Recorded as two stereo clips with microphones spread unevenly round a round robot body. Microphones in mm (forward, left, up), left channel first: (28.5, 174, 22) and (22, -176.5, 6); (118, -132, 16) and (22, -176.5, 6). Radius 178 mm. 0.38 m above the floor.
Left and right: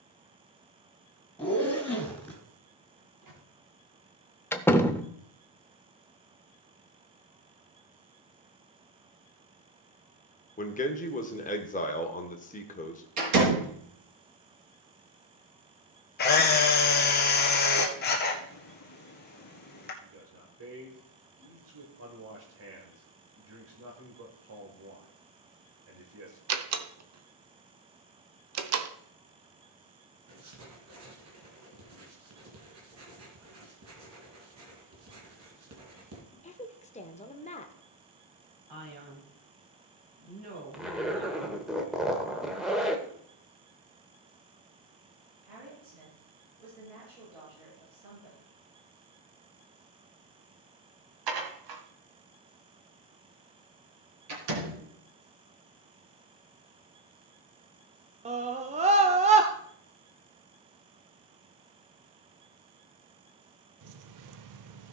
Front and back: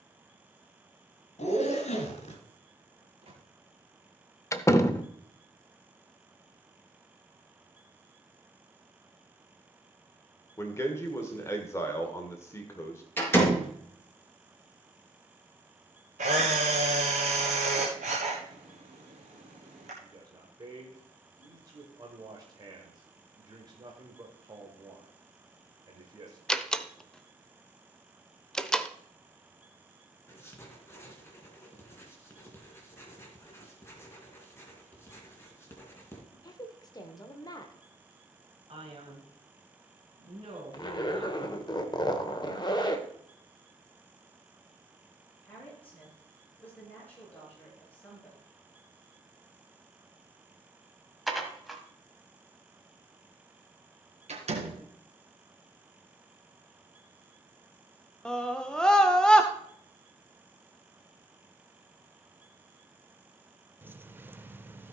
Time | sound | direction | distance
1.4 | a zipper | 5° left | 2.0 m
3.0 | a microwave | 130° right | 3 m
4.5 | a door slam | 10° left | 0.5 m
10.6 | a man speaking | 55° left | 1.2 m
13.2 | a door slam | 45° right | 4.5 m
16.2 | a camera shutter | 155° left | 1.3 m
20.0 | a man speaking | 125° right | 1.8 m
26.5 | a door slam | 60° right | 0.9 m
30.3 | writing | 45° right | 3 m
36.3 | a woman speaking | 30° left | 1.0 m
38.7 | a man speaking | 120° right | 3.5 m
40.7 | a zipper | 5° right | 1.2 m
45.4 | a woman speaking | 50° right | 7 m
51.3 | dishes clattering | 65° right | 2 m
54.3 | a door slam | 140° right | 3 m
58.2 | a scream | 60° right | 0.9 m
63.8 | keys jangling | 90° right | 0.7 m